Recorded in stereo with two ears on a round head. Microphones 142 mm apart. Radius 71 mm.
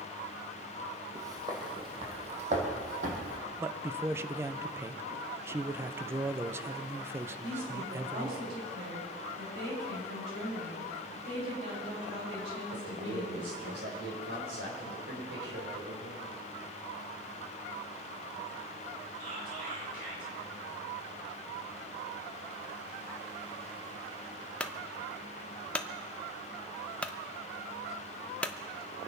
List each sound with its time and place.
1.1 s footsteps: 20° right (ahead or behind), 3 m; by 3.4 s 60° right (ahead or behind), 3 m
3.6 s a man speaking: 15° right (ahead or behind), 0.7 m
7.4 s a woman speaking: 75° right (ahead or behind), 7 m
12.7 s a man speaking: 75° right (ahead or behind), 5 m
19.2 s whispering: 55° right (ahead or behind), 7.5 m
24.6 s a clunk: 10° left (ahead or behind), 0.6 m